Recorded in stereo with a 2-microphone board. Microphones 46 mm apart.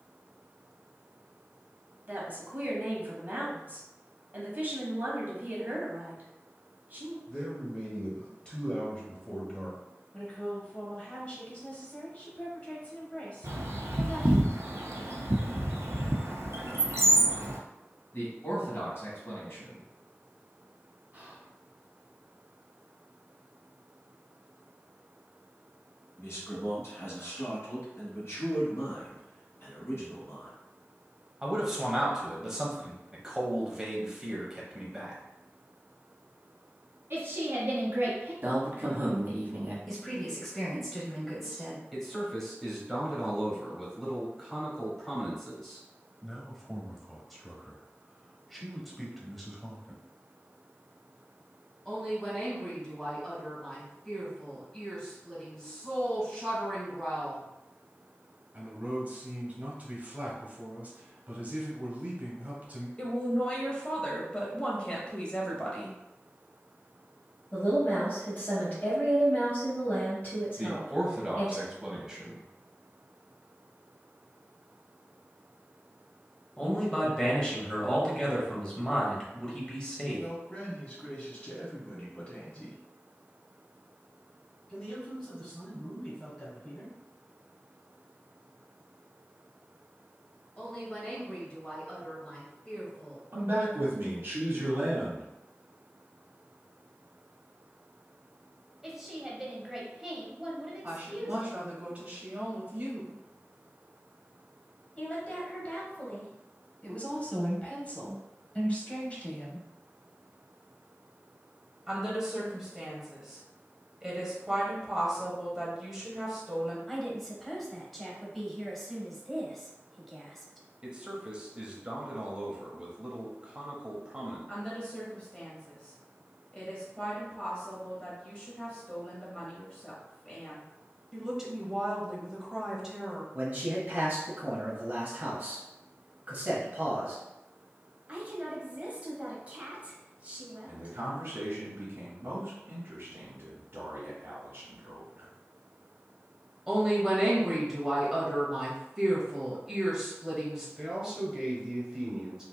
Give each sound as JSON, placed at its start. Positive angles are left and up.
{"t": 2.1, "sound": "a woman speaking", "side_deg": -40, "distance_m": 1.3}
{"t": 7.3, "sound": "a man speaking", "side_deg": 20, "distance_m": 1.3}
{"t": 10.1, "sound": "a woman speaking", "side_deg": 30, "distance_m": 1.3}
{"t": 13.4, "sound": "a bird", "side_deg": -75, "distance_m": 0.8}
{"t": 18.1, "sound": "a man speaking", "side_deg": 55, "distance_m": 1.8}
{"t": 21.1, "sound": "whispering", "side_deg": -30, "distance_m": 1.8}
{"t": 26.2, "sound": "a man speaking", "side_deg": 65, "distance_m": 1.9}
{"t": 31.4, "sound": "a man speaking", "side_deg": -10, "distance_m": 1.0}
{"t": 37.1, "sound": "a woman speaking", "side_deg": -45, "distance_m": 1.8}
{"t": 38.4, "sound": "a man speaking", "side_deg": -40, "distance_m": 1.4}
{"t": 39.9, "sound": "a woman speaking", "side_deg": 0, "distance_m": 1.0}
{"t": 41.9, "sound": "a man speaking", "side_deg": 5, "distance_m": 1.4}
{"t": 46.2, "sound": "a man speaking", "side_deg": 0, "distance_m": 1.0}
{"t": 51.9, "sound": "a woman speaking", "side_deg": 10, "distance_m": 2.0}
{"t": 58.5, "sound": "a man speaking", "side_deg": -35, "distance_m": 1.2}
{"t": 63.0, "sound": "a woman speaking", "side_deg": 20, "distance_m": 0.9}
{"t": 67.5, "sound": "a woman speaking", "side_deg": 40, "distance_m": 1.3}
{"t": 70.6, "sound": "a man speaking", "side_deg": -10, "distance_m": 1.2}
{"t": 76.6, "sound": "a man speaking", "side_deg": 15, "distance_m": 1.1}
{"t": 80.2, "sound": "a man speaking", "side_deg": 30, "distance_m": 1.7}
{"t": 84.7, "sound": "a man speaking", "side_deg": 15, "distance_m": 1.6}
{"t": 90.6, "sound": "a woman speaking", "side_deg": 20, "distance_m": 1.3}
{"t": 93.3, "sound": "a man speaking", "side_deg": -40, "distance_m": 1.6}
{"t": 98.8, "sound": "a woman speaking", "side_deg": -10, "distance_m": 1.0}
{"t": 100.8, "sound": "a woman speaking", "side_deg": -30, "distance_m": 1.0}
{"t": 105.0, "sound": "a woman speaking", "side_deg": 30, "distance_m": 1.0}
{"t": 106.8, "sound": "a woman speaking", "side_deg": 30, "distance_m": 1.1}
{"t": 111.9, "sound": "a woman speaking", "side_deg": -10, "distance_m": 1.3}
{"t": 116.9, "sound": "a woman speaking", "side_deg": 0, "distance_m": 1.0}
{"t": 120.8, "sound": "a man speaking", "side_deg": -20, "distance_m": 0.9}
{"t": 124.5, "sound": "a woman speaking", "side_deg": 20, "distance_m": 1.0}
{"t": 131.1, "sound": "a woman speaking", "side_deg": -10, "distance_m": 0.9}
{"t": 133.3, "sound": "a man speaking", "side_deg": -30, "distance_m": 1.2}
{"t": 138.1, "sound": "a woman speaking", "side_deg": -30, "distance_m": 1.2}
{"t": 140.7, "sound": "a man speaking", "side_deg": -45, "distance_m": 1.4}
{"t": 146.7, "sound": "a woman speaking", "side_deg": -10, "distance_m": 0.9}
{"t": 150.8, "sound": "a man speaking", "side_deg": -15, "distance_m": 1.3}